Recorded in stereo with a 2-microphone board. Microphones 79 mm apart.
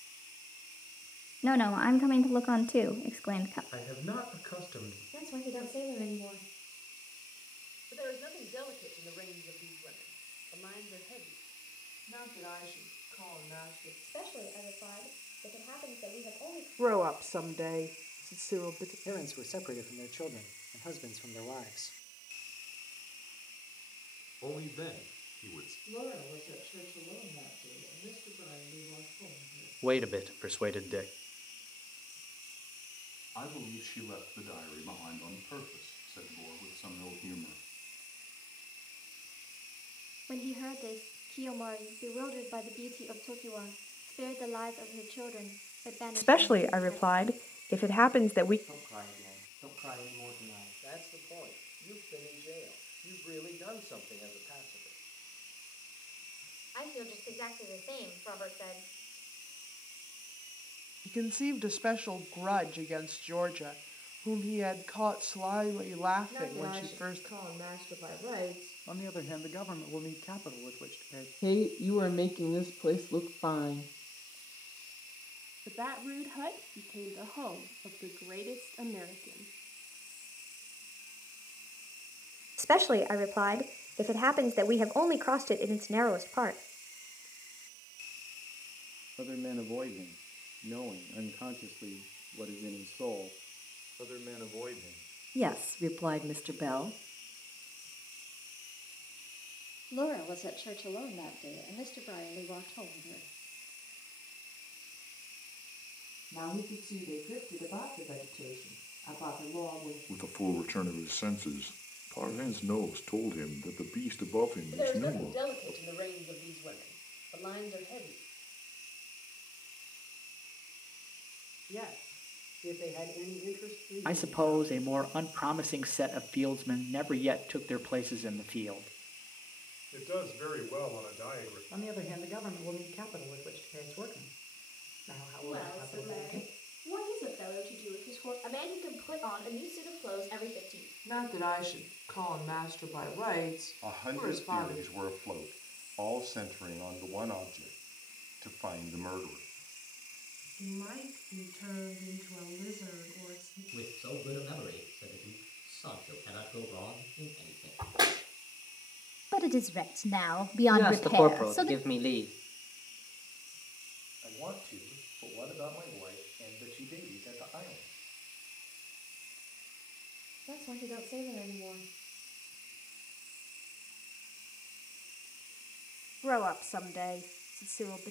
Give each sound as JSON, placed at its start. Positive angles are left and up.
{"t": 1.4, "sound": "a woman speaking", "side_deg": 20, "distance_m": 0.6}
{"t": 3.7, "sound": "a man speaking", "side_deg": 65, "distance_m": 4.0}
{"t": 5.1, "sound": "a woman speaking", "side_deg": 60, "distance_m": 3.5}
{"t": 7.9, "sound": "a woman speaking", "side_deg": 40, "distance_m": 3.0}
{"t": 12.1, "sound": "a woman speaking", "side_deg": 70, "distance_m": 6.0}
{"t": 14.0, "sound": "a woman speaking", "side_deg": 60, "distance_m": 3.0}
{"t": 16.8, "sound": "a woman speaking", "side_deg": -40, "distance_m": 0.6}
{"t": 19.1, "sound": "a man speaking", "side_deg": 55, "distance_m": 1.1}
{"t": 24.4, "sound": "a man speaking", "side_deg": 60, "distance_m": 2.5}
{"t": 25.9, "sound": "a woman speaking", "side_deg": 85, "distance_m": 7.0}
{"t": 29.8, "sound": "a man speaking", "side_deg": -15, "distance_m": 0.6}
{"t": 33.4, "sound": "a man speaking", "side_deg": 55, "distance_m": 4.0}
{"t": 40.3, "sound": "a woman speaking", "side_deg": 5, "distance_m": 1.8}
{"t": 46.1, "sound": "a woman speaking", "side_deg": 25, "distance_m": 0.5}
{"t": 48.7, "sound": "a man speaking", "side_deg": -10, "distance_m": 4.0}
{"t": 50.8, "sound": "a man speaking", "side_deg": 25, "distance_m": 3.5}
{"t": 56.7, "sound": "a woman speaking", "side_deg": 75, "distance_m": 3.5}
{"t": 61.0, "sound": "a woman speaking", "side_deg": -15, "distance_m": 0.7}
{"t": 66.3, "sound": "a woman speaking", "side_deg": -70, "distance_m": 3.0}
{"t": 68.9, "sound": "a man speaking", "side_deg": 45, "distance_m": 1.0}
{"t": 71.4, "sound": "a woman speaking", "side_deg": 55, "distance_m": 0.7}
{"t": 75.7, "sound": "a woman speaking", "side_deg": -35, "distance_m": 0.8}
{"t": 82.6, "sound": "a woman speaking", "side_deg": -35, "distance_m": 0.8}
{"t": 89.2, "sound": "a man speaking", "side_deg": -30, "distance_m": 0.7}
{"t": 94.0, "sound": "a man speaking", "side_deg": -5, "distance_m": 2.0}
{"t": 95.3, "sound": "a woman speaking", "side_deg": -25, "distance_m": 1.0}
{"t": 99.9, "sound": "a woman speaking", "side_deg": 65, "distance_m": 1.7}
{"t": 106.3, "sound": "a woman speaking", "side_deg": 65, "distance_m": 7.5}
{"t": 110.1, "sound": "a man speaking", "side_deg": 25, "distance_m": 1.2}
{"t": 114.7, "sound": "a woman speaking", "side_deg": 75, "distance_m": 4.0}
{"t": 121.7, "sound": "a man speaking", "side_deg": 25, "distance_m": 3.5}
{"t": 124.0, "sound": "a man speaking", "side_deg": -20, "distance_m": 1.2}
{"t": 129.9, "sound": "a man speaking", "side_deg": 60, "distance_m": 4.0}
{"t": 131.7, "sound": "a man speaking", "side_deg": 20, "distance_m": 2.5}
{"t": 135.4, "sound": "a woman speaking", "side_deg": 75, "distance_m": 7.5}
{"t": 138.4, "sound": "a woman speaking", "side_deg": 50, "distance_m": 3.0}
{"t": 141.1, "sound": "a woman speaking", "side_deg": 65, "distance_m": 2.5}
{"t": 143.8, "sound": "a man speaking", "side_deg": -55, "distance_m": 1.7}
{"t": 150.6, "sound": "a woman speaking", "side_deg": -15, "distance_m": 5.5}
{"t": 153.7, "sound": "a man speaking", "side_deg": 85, "distance_m": 8.0}
{"t": 157.8, "sound": "a crack", "side_deg": -60, "distance_m": 1.6}
{"t": 159.3, "sound": "a woman speaking", "side_deg": 40, "distance_m": 0.8}
{"t": 160.7, "sound": "a man speaking", "side_deg": 25, "distance_m": 1.3}
{"t": 164.2, "sound": "a man speaking", "side_deg": -20, "distance_m": 4.0}
{"t": 170.5, "sound": "a woman speaking", "side_deg": -20, "distance_m": 4.5}
{"t": 176.2, "sound": "a woman speaking", "side_deg": 30, "distance_m": 0.9}